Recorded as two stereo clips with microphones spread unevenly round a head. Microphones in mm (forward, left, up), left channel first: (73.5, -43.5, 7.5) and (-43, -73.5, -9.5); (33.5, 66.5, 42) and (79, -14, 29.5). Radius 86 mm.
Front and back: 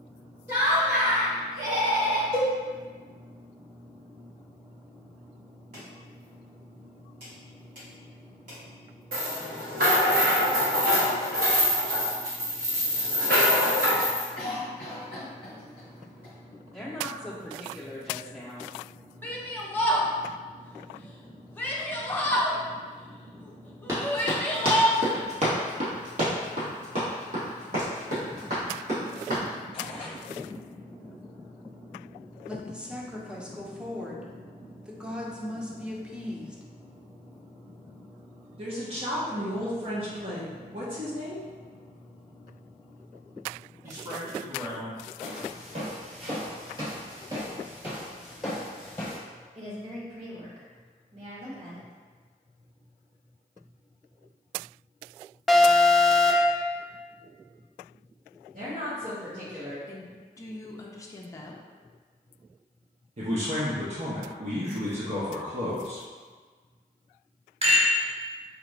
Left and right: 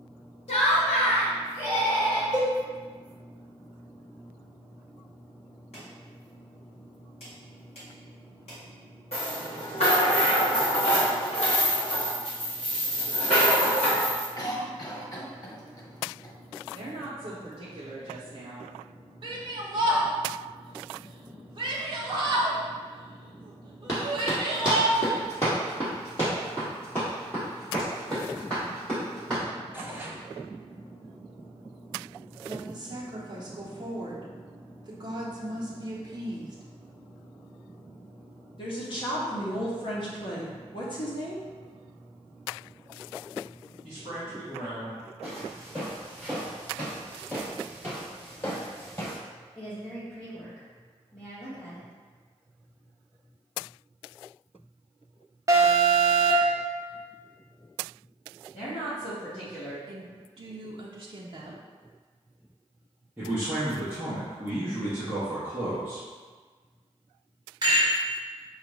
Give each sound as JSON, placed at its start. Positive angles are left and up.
{"t": 0.5, "sound": "laughter", "azimuth_deg": 120, "distance_m": 0.9}
{"t": 2.3, "sound": "a cowbell", "azimuth_deg": -135, "distance_m": 1.4}
{"t": 5.7, "sound": "chopping", "azimuth_deg": 145, "distance_m": 1.5}
{"t": 9.1, "sound": "a rattle", "azimuth_deg": 165, "distance_m": 0.9}
{"t": 14.4, "sound": "a cough", "azimuth_deg": 70, "distance_m": 1.1}
{"t": 16.7, "sound": "a woman speaking", "azimuth_deg": -70, "distance_m": 0.8}
{"t": 19.2, "sound": "a shout", "azimuth_deg": -65, "distance_m": 0.7}
{"t": 23.9, "sound": "running footsteps", "azimuth_deg": 130, "distance_m": 1.2}
{"t": 29.7, "sound": "tearing paper", "azimuth_deg": -15, "distance_m": 0.9}
{"t": 32.5, "sound": "a woman speaking", "azimuth_deg": -90, "distance_m": 0.9}
{"t": 38.6, "sound": "a woman speaking", "azimuth_deg": 155, "distance_m": 0.9}
{"t": 43.8, "sound": "a man speaking", "azimuth_deg": -150, "distance_m": 1.1}
{"t": 45.2, "sound": "footsteps", "azimuth_deg": -155, "distance_m": 1.7}
{"t": 49.5, "sound": "a woman speaking", "azimuth_deg": -150, "distance_m": 1.5}
{"t": 55.5, "sound": "an alarm", "azimuth_deg": -85, "distance_m": 0.6}
{"t": 58.5, "sound": "a woman speaking", "azimuth_deg": 165, "distance_m": 2.0}
{"t": 59.9, "sound": "a woman speaking", "azimuth_deg": -55, "distance_m": 0.5}
{"t": 63.2, "sound": "a man speaking", "azimuth_deg": -140, "distance_m": 0.8}
{"t": 67.6, "sound": "a rattle", "azimuth_deg": -130, "distance_m": 1.5}